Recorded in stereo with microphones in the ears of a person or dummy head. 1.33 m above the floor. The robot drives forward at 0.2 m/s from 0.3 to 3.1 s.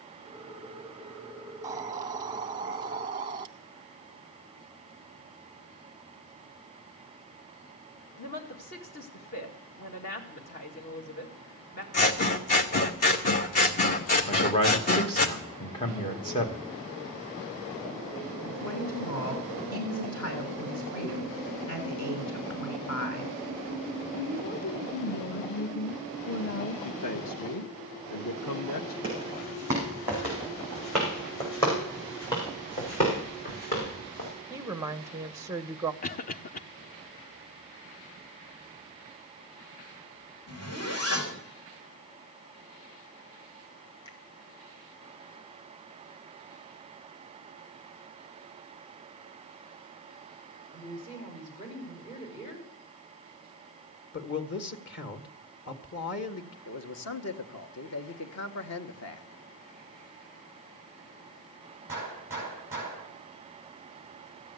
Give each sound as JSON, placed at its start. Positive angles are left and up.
{"t": 1.5, "sound": "a hiss", "side_deg": -20, "distance_m": 0.7}
{"t": 8.2, "sound": "a woman speaking", "side_deg": 40, "distance_m": 2.0}
{"t": 11.9, "sound": "scissors", "side_deg": 35, "distance_m": 1.2}
{"t": 14.3, "sound": "a man speaking", "side_deg": 25, "distance_m": 1.8}
{"t": 18.4, "sound": "a woman speaking", "side_deg": 70, "distance_m": 7.0}
{"t": 24.1, "sound": "a woman speaking", "side_deg": 65, "distance_m": 1.8}
{"t": 26.8, "sound": "a man speaking", "side_deg": 90, "distance_m": 1.1}
{"t": 29.0, "sound": "footsteps", "side_deg": -20, "distance_m": 6.5}
{"t": 34.5, "sound": "a woman speaking", "side_deg": -15, "distance_m": 0.7}
{"t": 36.0, "sound": "a cough", "side_deg": 35, "distance_m": 0.6}
{"t": 40.5, "sound": "a zipper", "side_deg": 55, "distance_m": 4.0}
{"t": 44.0, "sound": "a finger snap", "side_deg": 20, "distance_m": 2.5}
{"t": 50.7, "sound": "a woman speaking", "side_deg": 25, "distance_m": 5.0}
{"t": 54.1, "sound": "a man speaking", "side_deg": 55, "distance_m": 1.3}
{"t": 56.6, "sound": "a man speaking", "side_deg": 80, "distance_m": 1.4}
{"t": 61.9, "sound": "a gunshot", "side_deg": -15, "distance_m": 5.0}